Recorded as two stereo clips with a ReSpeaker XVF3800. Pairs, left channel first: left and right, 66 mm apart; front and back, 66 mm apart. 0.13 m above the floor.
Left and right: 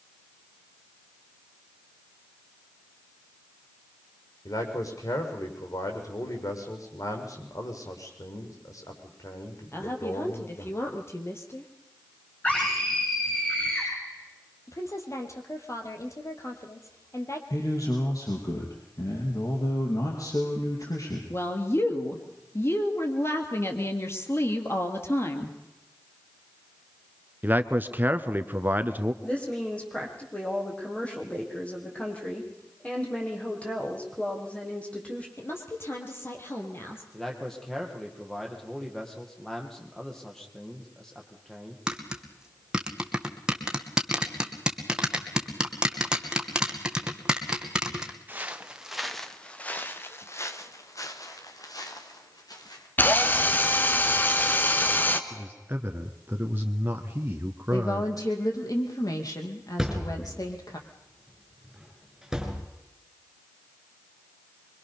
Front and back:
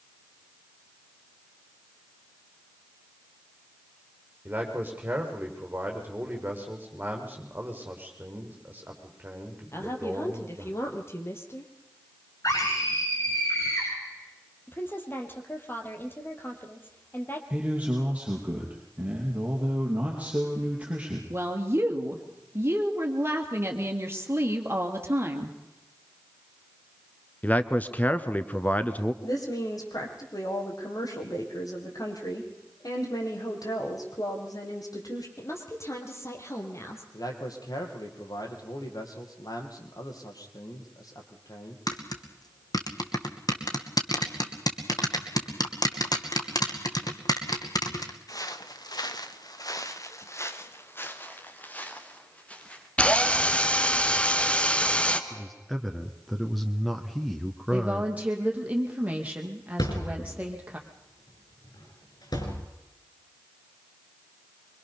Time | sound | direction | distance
4.5 | a man speaking | 115° left | 5.5 m
9.7 | a woman speaking | 45° left | 3.5 m
12.4 | a scream | 20° left | 8 m
14.7 | a woman speaking | 55° left | 3.5 m
17.5 | a man speaking | 110° left | 4.5 m
21.3 | a woman speaking | 135° left | 3 m
27.4 | a man speaking | 50° right | 1.3 m
29.2 | a woman speaking | 20° left | 6.5 m
35.4 | a woman speaking | 40° left | 4 m
37.1 | a man speaking | 5° left | 4.5 m
41.9 | tapping | 10° right | 2.5 m
48.3 | footsteps | 25° right | 2.5 m
53.0 | a drill | 55° left | 1.4 m
55.3 | a man speaking | 95° right | 1.4 m
57.7 | a woman speaking | 110° left | 4.5 m
59.8 | a thud | 5° right | 7.5 m